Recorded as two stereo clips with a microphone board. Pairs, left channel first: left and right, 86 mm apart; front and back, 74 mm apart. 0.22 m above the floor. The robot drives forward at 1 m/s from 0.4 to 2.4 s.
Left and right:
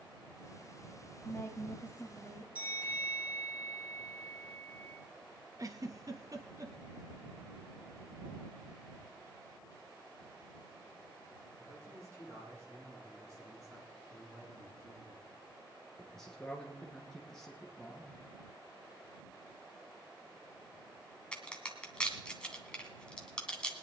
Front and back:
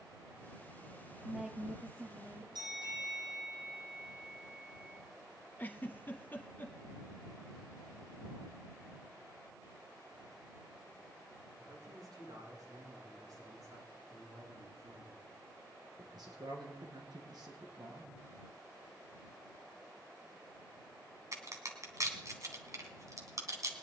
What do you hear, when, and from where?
1.2 s a woman speaking: 85° left, 1.1 m; by 2.5 s 155° left, 1.6 m
2.5 s a bell: 165° right, 8.5 m
5.6 s a giggle: 60° right, 1.0 m
11.6 s a man speaking: 145° right, 10 m
16.0 s a man speaking: 175° left, 3 m
21.3 s a crack: 165° left, 1.9 m